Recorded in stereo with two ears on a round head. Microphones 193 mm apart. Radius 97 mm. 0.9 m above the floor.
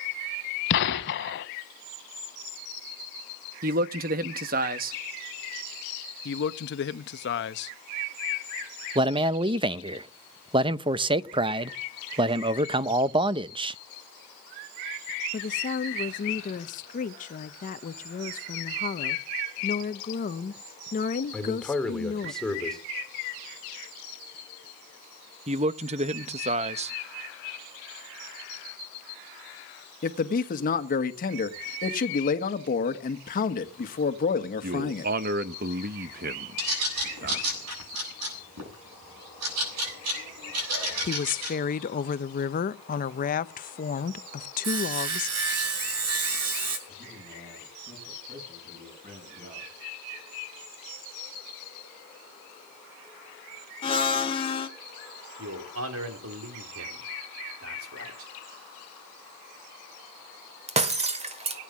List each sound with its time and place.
0.7 s a gunshot: 55° left (ahead or behind), 1.2 m
3.6 s a man speaking: 40° right (ahead or behind), 0.8 m
6.2 s a man speaking: 50° left (ahead or behind), 0.8 m
8.9 s a man speaking: 25° right (ahead or behind), 0.5 m
15.3 s a woman speaking: 35° left (ahead or behind), 0.7 m
21.3 s a man speaking: 5° left (ahead or behind), 2.5 m
25.5 s a man speaking: 30° right (ahead or behind), 0.6 m
30.0 s a man speaking: 40° left (ahead or behind), 1.4 m
34.6 s a man speaking: 45° right (ahead or behind), 0.8 m
36.6 s a bird: 80° right, 7 m
41.1 s a woman speaking: 40° left (ahead or behind), 0.7 m
44.6 s sawing: 85° right, 3 m
46.9 s a man speaking: 40° right (ahead or behind), 8 m
53.8 s a blender: 25° left (ahead or behind), 1.2 m
55.4 s a man speaking: 75° right (ahead or behind), 3 m
60.7 s breaking glass: 30° right (ahead or behind), 1.3 m